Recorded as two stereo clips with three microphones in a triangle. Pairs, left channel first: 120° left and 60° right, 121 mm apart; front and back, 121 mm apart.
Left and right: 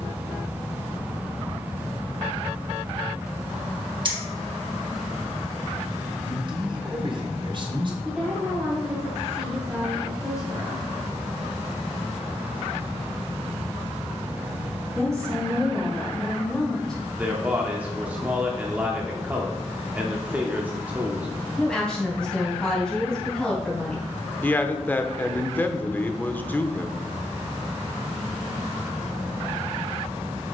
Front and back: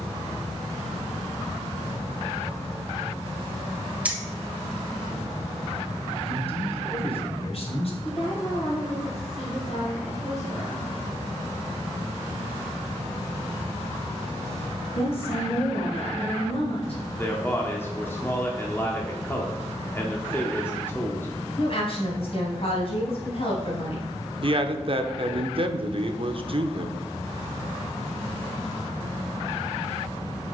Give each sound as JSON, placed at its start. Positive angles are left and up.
{"t": 4.0, "sound": "keys jangling", "azimuth_deg": -100, "distance_m": 1.7}
{"t": 6.2, "sound": "a man speaking", "azimuth_deg": -20, "distance_m": 2.5}
{"t": 8.0, "sound": "a woman speaking", "azimuth_deg": 30, "distance_m": 3.0}
{"t": 14.9, "sound": "a woman speaking", "azimuth_deg": 35, "distance_m": 4.0}
{"t": 17.2, "sound": "a man speaking", "azimuth_deg": -15, "distance_m": 1.2}
{"t": 21.6, "sound": "a woman speaking", "azimuth_deg": 35, "distance_m": 3.5}
{"t": 24.4, "sound": "a man speaking", "azimuth_deg": -170, "distance_m": 0.9}